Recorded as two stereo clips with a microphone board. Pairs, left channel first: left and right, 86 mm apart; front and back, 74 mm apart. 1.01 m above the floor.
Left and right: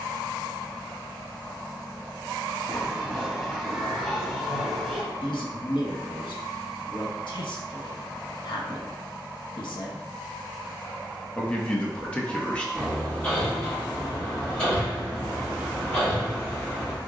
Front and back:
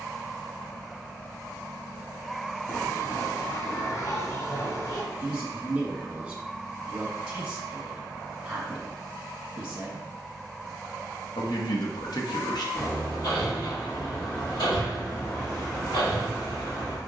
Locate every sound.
2.7 s a bell: 5° left, 1.1 m
5.2 s a man speaking: 105° left, 1.4 m
11.3 s a man speaking: 15° left, 1.0 m
12.8 s hammering: 15° left, 2 m